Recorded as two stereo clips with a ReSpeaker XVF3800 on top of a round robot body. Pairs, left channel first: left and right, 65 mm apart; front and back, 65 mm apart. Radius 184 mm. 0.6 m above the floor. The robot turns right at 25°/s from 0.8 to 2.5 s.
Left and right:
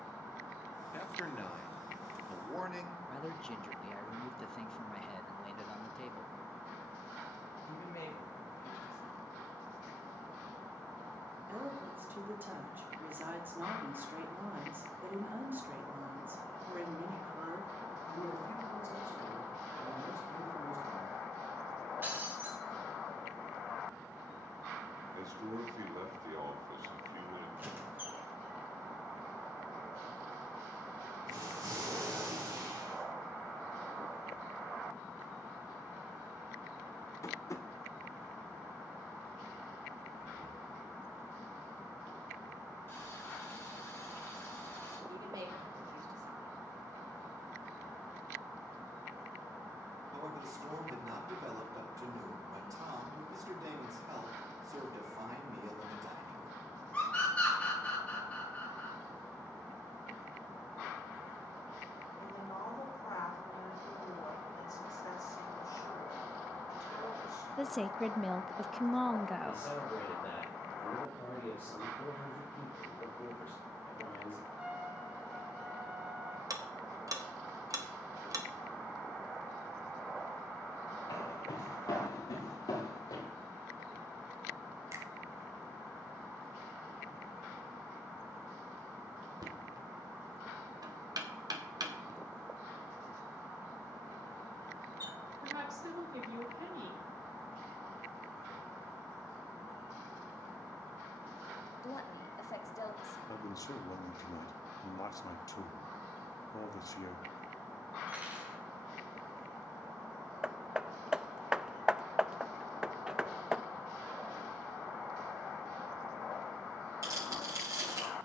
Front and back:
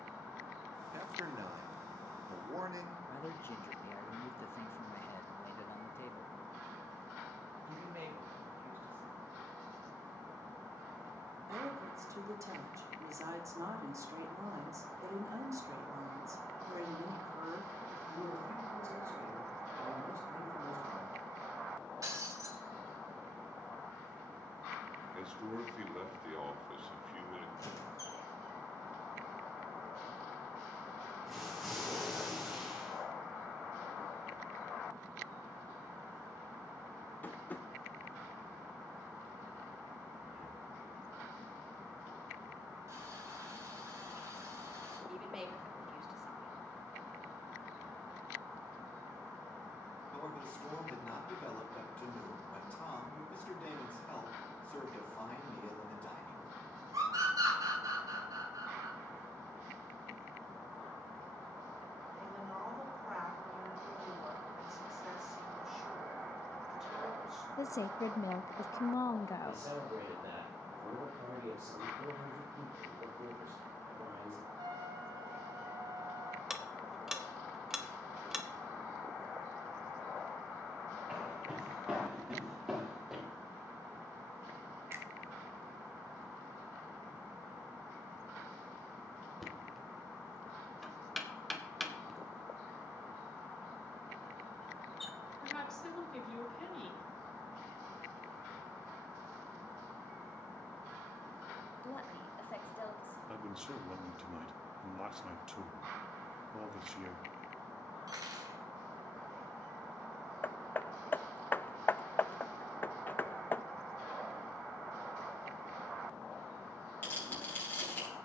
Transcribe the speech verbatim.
Chapter nine. The Warning. Rather gingerly, I removed the thing from my head and laid it on the table. Even Mabel refused to see it. Eloquence to the touch resides not in straight lines, but in unstraight lines, wherein many curve, and where few things are straight, while most beautiful is right. As Dorothy left the office a few minutes ago, even Mabel refused to see it. However, the storm did not develop up to noon when Tom, with Mister Damon's help, served a fine meal in the dining room. When the novel craft neared the door and success seemed assured, a terrible storm... The Sacred Milk of Kumongo. They celebrated that with a little party of some four hundred people in the quarters at Ryan's. Perhaps they will give you a penny. Gluttony affects delicacy. I've been so lonely tonight, and last night too. All this year.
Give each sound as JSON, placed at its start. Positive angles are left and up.
{"t": 0.9, "sound": "a man speaking", "azimuth_deg": 145, "distance_m": 1.9}
{"t": 3.1, "sound": "a man speaking", "azimuth_deg": 15, "distance_m": 1.1}
{"t": 7.7, "sound": "a woman speaking", "azimuth_deg": 130, "distance_m": 4.5}
{"t": 11.5, "sound": "a woman speaking", "azimuth_deg": -150, "distance_m": 2.5}
{"t": 18.1, "sound": "a man speaking", "azimuth_deg": 140, "distance_m": 8.0}
{"t": 22.0, "sound": "breaking glass", "azimuth_deg": -150, "distance_m": 5.5}
{"t": 25.1, "sound": "a man speaking", "azimuth_deg": -105, "distance_m": 3.0}
{"t": 27.6, "sound": "a squeak", "azimuth_deg": -30, "distance_m": 3.5}
{"t": 31.3, "sound": "an explosion", "azimuth_deg": -90, "distance_m": 4.5}
{"t": 37.2, "sound": "tapping", "azimuth_deg": 60, "distance_m": 1.8}
{"t": 40.2, "sound": "breathing", "azimuth_deg": 105, "distance_m": 2.5}
{"t": 42.9, "sound": "boiling", "azimuth_deg": 145, "distance_m": 6.5}
{"t": 45.1, "sound": "a woman speaking", "azimuth_deg": -100, "distance_m": 4.0}
{"t": 50.1, "sound": "a man speaking", "azimuth_deg": -70, "distance_m": 7.0}
{"t": 56.9, "sound": "a scream", "azimuth_deg": 160, "distance_m": 9.0}
{"t": 62.2, "sound": "a woman speaking", "azimuth_deg": 100, "distance_m": 6.0}
{"t": 67.6, "sound": "a woman speaking", "azimuth_deg": 0, "distance_m": 0.7}
{"t": 69.4, "sound": "a man speaking", "azimuth_deg": 145, "distance_m": 3.5}
{"t": 74.5, "sound": "a trumpet", "azimuth_deg": -165, "distance_m": 1.8}
{"t": 76.5, "sound": "ticking", "azimuth_deg": -95, "distance_m": 1.9}
{"t": 81.1, "sound": "footsteps", "azimuth_deg": 115, "distance_m": 6.0}
{"t": 84.9, "sound": "a finger snap", "azimuth_deg": -130, "distance_m": 1.7}
{"t": 89.4, "sound": "knocking", "azimuth_deg": -90, "distance_m": 2.0}
{"t": 95.4, "sound": "a woman speaking", "azimuth_deg": -80, "distance_m": 5.5}
{"t": 101.8, "sound": "a woman speaking", "azimuth_deg": 60, "distance_m": 1.7}
{"t": 103.3, "sound": "a man speaking", "azimuth_deg": 105, "distance_m": 1.4}
{"t": 108.1, "sound": "cutlery clinking", "azimuth_deg": -160, "distance_m": 2.0}
{"t": 110.4, "sound": "hammering", "azimuth_deg": -20, "distance_m": 0.6}
{"t": 117.0, "sound": "tearing paper", "azimuth_deg": -55, "distance_m": 6.5}